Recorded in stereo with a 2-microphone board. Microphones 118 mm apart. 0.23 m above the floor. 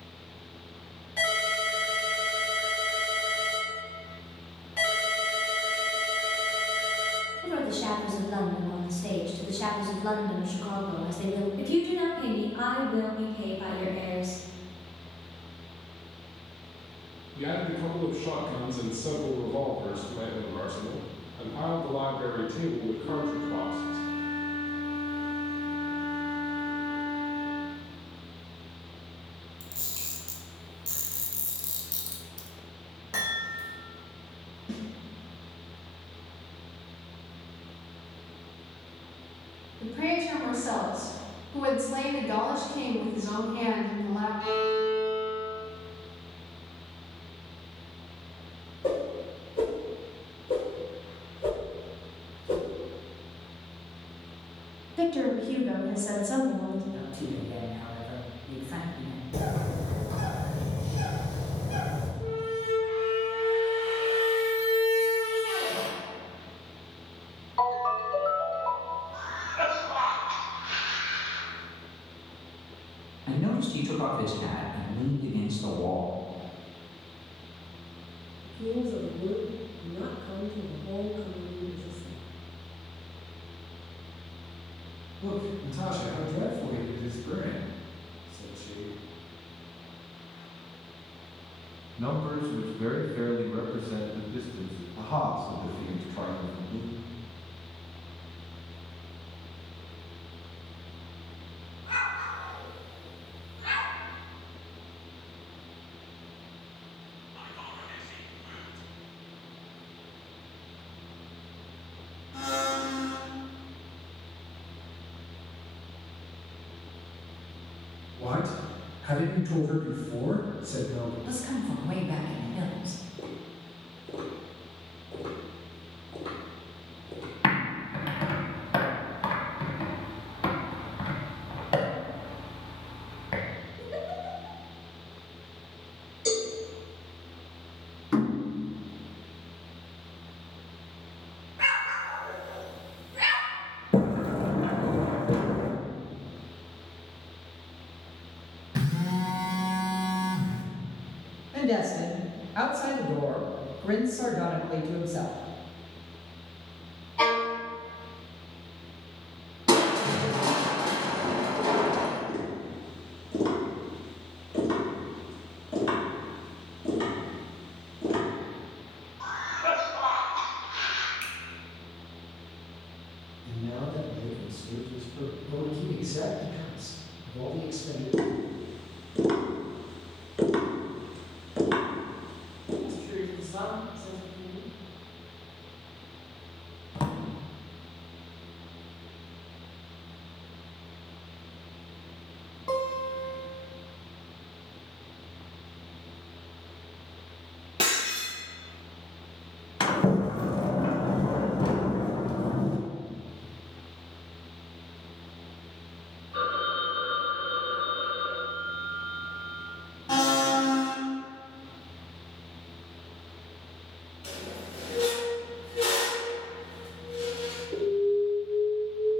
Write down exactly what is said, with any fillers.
The shadows of London on the stage to the shadows of London or Chicago as they will. If you do not pay me, I will be paid by your heirs. We added a couple of shotguns and several revolvers to my little arsenal, and piled the library table with cartridge boxes. The praetor Marcellus, who had slain the Gaulish king with his own hand in the lap. Victor Hugo has said something on the not too again, however, the exact I noticed he took off his hat and leaned against the wall. Fools of the wood do not come to the whole community resistance. Look, Natasha, how dreadfully it is burning, said she. Numbers which very fairly represent the distance. Aha, said the Phoenix triumphantly. What? Hadn't you told her before? Said Mildred. Let's come from way back in the hills. And Destin, outside the door, grinned sardonically to himself. And now that Lincoln Stewart is proposing exact accounts of all the expenditure.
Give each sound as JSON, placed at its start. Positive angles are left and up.
{"t": 1.2, "sound": "a ringtone", "side_deg": 15, "distance_m": 1.9}
{"t": 7.4, "sound": "a woman speaking", "side_deg": 5, "distance_m": 1.3}
{"t": 11.6, "sound": "a woman speaking", "side_deg": 30, "distance_m": 1.3}
{"t": 17.4, "sound": "a man speaking", "side_deg": 15, "distance_m": 1.1}
{"t": 23.0, "sound": "a flute", "side_deg": 60, "distance_m": 0.6}
{"t": 29.6, "sound": "a camera shutter", "side_deg": 40, "distance_m": 0.7}
{"t": 33.1, "sound": "a chime", "side_deg": -25, "distance_m": 1.1}
{"t": 34.7, "sound": "a snare drum", "side_deg": 0, "distance_m": 1.4}
{"t": 39.8, "sound": "a woman speaking", "side_deg": 20, "distance_m": 1.4}
{"t": 44.4, "sound": "a violin", "side_deg": -30, "distance_m": 0.7}
{"t": 48.8, "sound": "a whoosh", "side_deg": 50, "distance_m": 2.0}
{"t": 55.0, "sound": "a woman speaking", "side_deg": 5, "distance_m": 1.2}
{"t": 56.9, "sound": "a man speaking", "side_deg": -20, "distance_m": 1.3}
{"t": 59.3, "sound": "a bird", "side_deg": 75, "distance_m": 1.3}
{"t": 62.2, "sound": "a squeak", "side_deg": 70, "distance_m": 1.2}
{"t": 67.6, "sound": "a ringtone", "side_deg": 40, "distance_m": 0.7}
{"t": 69.1, "sound": "a cough", "side_deg": -15, "distance_m": 1.8}
{"t": 73.3, "sound": "a man speaking", "side_deg": 40, "distance_m": 1.1}
{"t": 78.4, "sound": "a woman speaking", "side_deg": -25, "distance_m": 1.0}
{"t": 85.2, "sound": "a man speaking", "side_deg": 30, "distance_m": 1.9}
{"t": 92.0, "sound": "a man speaking", "side_deg": -15, "distance_m": 1.8}
{"t": 95.0, "sound": "a man speaking", "side_deg": 30, "distance_m": 1.2}
{"t": 101.9, "sound": "an explosion", "side_deg": 55, "distance_m": 1.0}
{"t": 107.3, "sound": "whispering", "side_deg": 0, "distance_m": 1.3}
{"t": 112.3, "sound": "a blender", "side_deg": 30, "distance_m": 1.0}
{"t": 118.2, "sound": "a man speaking", "side_deg": 25, "distance_m": 1.1}
{"t": 121.2, "sound": "a woman speaking", "side_deg": -15, "distance_m": 0.9}
{"t": 123.2, "sound": "tapping", "side_deg": 50, "distance_m": 1.8}
{"t": 127.4, "sound": "typing on a keyboard", "side_deg": 45, "distance_m": 0.8}
{"t": 133.8, "sound": "a giggle", "side_deg": -10, "distance_m": 0.9}
{"t": 136.2, "sound": "a cowbell", "side_deg": -5, "distance_m": 2.0}
{"t": 138.1, "sound": "knocking", "side_deg": 5, "distance_m": 1.9}
{"t": 141.6, "sound": "an explosion", "side_deg": -25, "distance_m": 0.8}
{"t": 143.9, "sound": "a sliding door", "side_deg": 55, "distance_m": 0.6}
{"t": 148.8, "sound": "a phone buzzing", "side_deg": -35, "distance_m": 0.5}
{"t": 151.5, "sound": "a woman speaking", "side_deg": 5, "distance_m": 0.9}
{"t": 157.2, "sound": "a violin", "side_deg": 15, "distance_m": 1.1}
{"t": 159.7, "sound": "crushing", "side_deg": -40, "distance_m": 0.8}
{"t": 162.3, "sound": "tapping", "side_deg": 40, "distance_m": 1.9}
{"t": 169.2, "sound": "a cough", "side_deg": 35, "distance_m": 1.4}
{"t": 171.2, "sound": "a finger snap", "side_deg": 10, "distance_m": 1.0}
{"t": 173.4, "sound": "a man speaking", "side_deg": 10, "distance_m": 1.4}
{"t": 175.5, "sound": "a man speaking", "side_deg": 25, "distance_m": 1.7}
{"t": 178.1, "sound": "tapping", "side_deg": 0, "distance_m": 1.1}
{"t": 182.8, "sound": "a woman speaking", "side_deg": -25, "distance_m": 1.4}
{"t": 186.9, "sound": "a drawer", "side_deg": 40, "distance_m": 0.6}
{"t": 192.7, "sound": "a guitar", "side_deg": 35, "distance_m": 0.6}
{"t": 197.8, "sound": "breaking glass", "side_deg": -50, "distance_m": 1.9}
{"t": 199.8, "sound": "a sliding door", "side_deg": 45, "distance_m": 0.6}
{"t": 206.3, "sound": "a phone ringing", "side_deg": -45, "distance_m": 1.9}
{"t": 210.1, "sound": "a blender", "side_deg": 35, "distance_m": 0.6}
{"t": 214.2, "sound": "a squeak", "side_deg": 55, "distance_m": 1.6}
{"t": 217.7, "sound": "an alarm", "side_deg": -40, "distance_m": 1.9}